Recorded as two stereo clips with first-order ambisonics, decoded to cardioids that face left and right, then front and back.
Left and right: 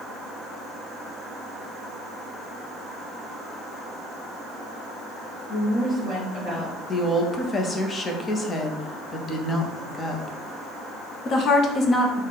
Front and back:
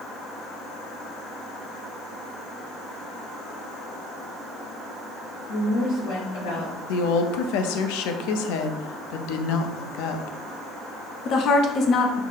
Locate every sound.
5.5 s a woman speaking: 10° left, 2.5 m; by 6.7 s 20° right, 3 m
6.9 s a woman speaking: 15° left, 0.6 m
11.2 s a woman speaking: 35° left, 0.6 m